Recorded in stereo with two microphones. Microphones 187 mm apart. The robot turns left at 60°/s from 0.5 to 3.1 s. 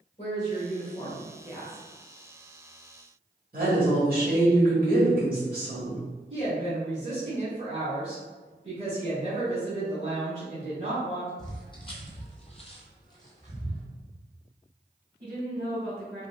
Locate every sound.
0.2 s a woman speaking: 50° left, 1.2 m; by 1.9 s 30° right, 1.2 m
3.5 s a woman speaking: 50° right (ahead or behind), 1.4 m
6.3 s a woman speaking: 30° right (ahead or behind), 1.1 m
11.4 s footsteps: 20° left (ahead or behind), 0.8 m; by 13.9 s 15° left (ahead or behind), 1.0 m
15.2 s a woman speaking: 60° right (ahead or behind), 1.7 m